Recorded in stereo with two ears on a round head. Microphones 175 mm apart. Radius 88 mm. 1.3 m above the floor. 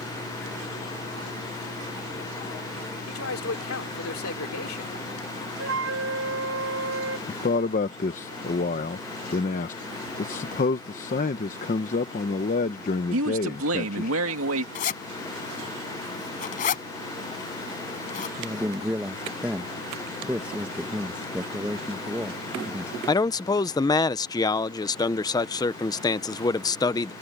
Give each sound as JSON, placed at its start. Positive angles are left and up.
{"t": 3.1, "sound": "a man speaking", "side_deg": 80}
{"t": 5.6, "sound": "a flute", "side_deg": -70}
{"t": 7.3, "sound": "a man speaking", "side_deg": 40}
{"t": 13.1, "sound": "a man speaking", "side_deg": -75}
{"t": 14.8, "sound": "a zipper", "side_deg": 40}
{"t": 18.4, "sound": "a man speaking", "side_deg": -5}
{"t": 23.1, "sound": "a man speaking", "side_deg": 20}